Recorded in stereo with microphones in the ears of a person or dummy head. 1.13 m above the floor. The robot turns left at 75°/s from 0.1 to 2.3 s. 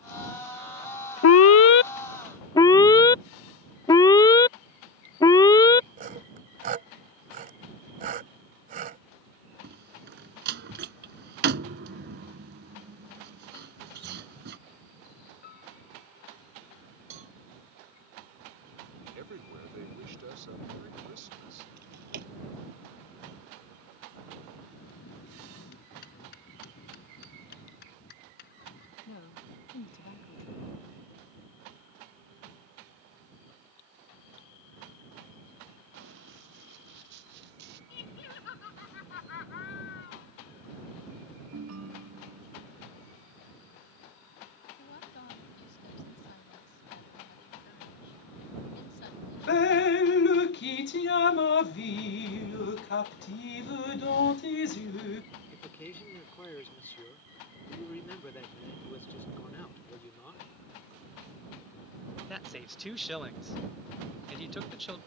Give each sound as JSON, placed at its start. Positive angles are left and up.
{"t": 1.2, "sound": "an alarm", "azimuth_deg": 105}
{"t": 6.0, "sound": "sawing", "side_deg": -45}
{"t": 9.6, "sound": "a door slam", "side_deg": -60}
{"t": 15.4, "sound": "a piano", "side_deg": 50}
{"t": 17.1, "sound": "a cowbell", "side_deg": -40}
{"t": 19.1, "sound": "a man speaking", "side_deg": -65}
{"t": 21.8, "sound": "a drawer", "side_deg": -55}
{"t": 24.8, "sound": "a bell", "side_deg": 60}
{"t": 29.1, "sound": "a woman speaking", "side_deg": 60}
{"t": 35.9, "sound": "running footsteps", "side_deg": -70}
{"t": 37.9, "sound": "laughter", "side_deg": 65}
{"t": 41.5, "sound": "a ringtone", "side_deg": -85}
{"t": 44.8, "sound": "a woman speaking", "side_deg": 65}
{"t": 49.5, "sound": "dripping", "side_deg": 55}
{"t": 55.5, "sound": "a man speaking", "side_deg": 15}
{"t": 62.3, "sound": "a man speaking", "side_deg": 0}